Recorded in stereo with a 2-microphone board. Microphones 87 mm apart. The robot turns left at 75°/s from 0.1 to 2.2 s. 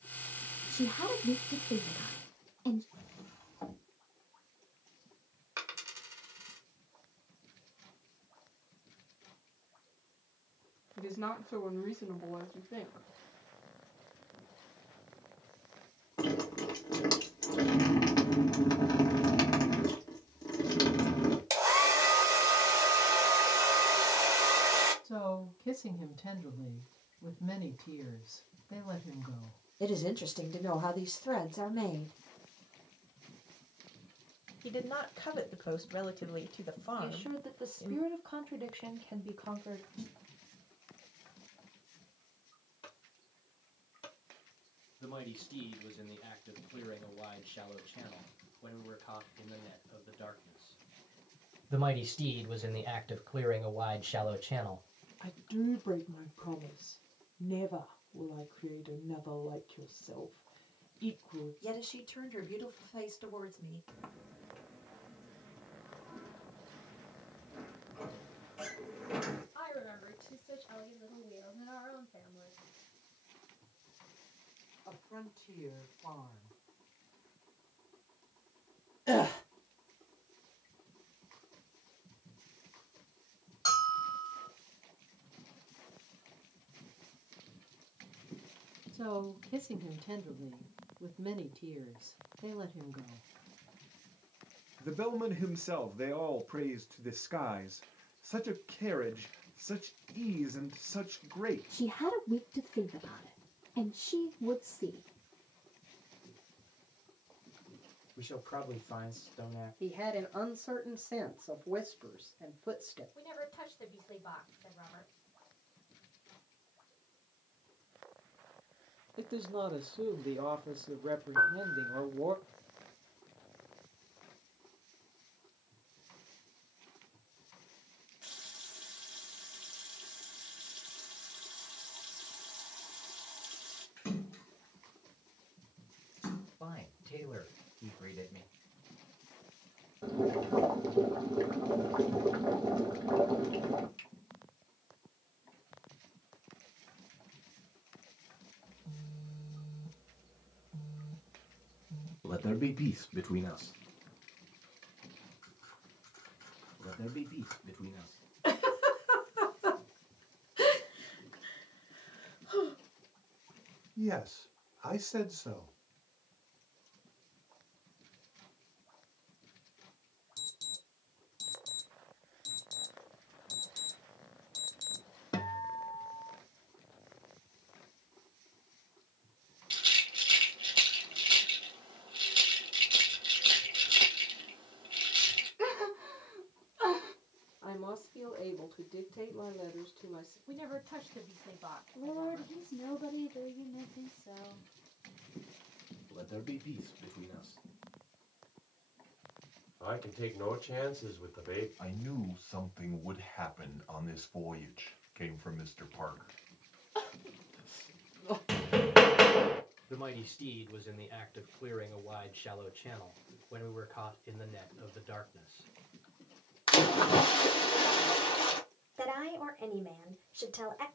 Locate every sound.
0.7 s a woman speaking: 25° left (ahead or behind), 0.9 m; by 2.8 s 35° left (ahead or behind), 0.9 m
2.9 s a drawer: 30° left (ahead or behind), 1.3 m
5.6 s a dropped coin: 35° right (ahead or behind), 1.0 m
11.0 s a woman speaking: 30° left (ahead or behind), 1.6 m
16.2 s dripping: 45° left (ahead or behind), 1.4 m
21.5 s a hair dryer: 35° right (ahead or behind), 0.9 m
25.0 s a woman speaking: 35° left (ahead or behind), 1.7 m
29.8 s a woman speaking: 50° left (ahead or behind), 0.8 m
34.6 s a woman speaking: 55° left (ahead or behind), 0.8 m
37.0 s a woman speaking: 60° right (ahead or behind), 0.8 m
40.0 s a snare drum: 10° left (ahead or behind), 1.2 m
42.8 s a clunk: 80° left, 1.6 m
45.0 s a man speaking: 70° left (ahead or behind), 1.4 m
51.7 s a man speaking: 40° right (ahead or behind), 0.9 m
55.2 s a woman speaking: 80° left, 1.4 m
61.6 s a woman speaking: 60° left (ahead or behind), 1.7 m
63.9 s a sliding door: 10° right (ahead or behind), 0.8 m
69.5 s a woman speaking: 75° left (ahead or behind), 1.4 m
74.9 s a woman speaking: 50° left (ahead or behind), 1.8 m
79.1 s a gasp: 45° left (ahead or behind), 1.3 m
83.7 s a bell: 45° left (ahead or behind), 2.0 m
88.9 s a woman speaking: 85° right, 0.5 m
94.8 s a man speaking: 30° right (ahead or behind), 0.6 m
101.7 s a woman speaking: 30° left (ahead or behind), 1.7 m
108.2 s a man speaking: 55° left (ahead or behind), 1.3 m
109.8 s a woman speaking: 20° right (ahead or behind), 1.0 m
113.2 s a woman speaking: 50° left (ahead or behind), 2 m
119.2 s a man speaking: 70° right (ahead or behind), 0.6 m
121.3 s a piano: 15° right (ahead or behind), 1.3 m
128.2 s a running tap: 10° right (ahead or behind), 1.1 m
134.0 s a splash: 30° left (ahead or behind), 1.6 m
136.6 s a man speaking: 25° left (ahead or behind), 1.4 m
140.0 s boiling: 50° right (ahead or behind), 1.0 m
144.0 s a finger snap: 65° left (ahead or behind), 1.6 m
148.7 s a phone buzzing: 40° right (ahead or behind), 1.0 m
152.2 s a man speaking: 30° left (ahead or behind), 0.6 m
155.4 s scissors: 40° left (ahead or behind), 2.0 m
156.8 s a man speaking: 30° left (ahead or behind), 1.7 m
158.4 s a giggle: 75° left (ahead or behind), 1.1 m
164.0 s a man speaking: 40° right (ahead or behind), 0.9 m
170.4 s an alarm: 50° left (ahead or behind), 1.0 m
175.3 s a guitar: 50° left (ahead or behind), 0.6 m
179.7 s a rattle: 65° right (ahead or behind), 0.8 m
185.6 s a gasp: 20° right (ahead or behind), 1.0 m
187.6 s a woman speaking: 75° left (ahead or behind), 1.4 m
190.5 s a woman speaking: 50° right (ahead or behind), 1.1 m
191.9 s a woman speaking: 55° left (ahead or behind), 1.4 m
196.1 s a man speaking: 80° left, 1.6 m
199.8 s a man speaking: 45° left (ahead or behind), 1.7 m
201.8 s a man speaking: 20° left (ahead or behind), 1.4 m
206.9 s crying: 20° left (ahead or behind), 0.9 m
208.5 s hammering: centre (ahead or behind), 0.6 m
209.9 s a man speaking: 20° left (ahead or behind), 1.2 m
216.7 s a splash: 85° left, 0.9 m
219.0 s a woman speaking: 25° right (ahead or behind), 1.2 m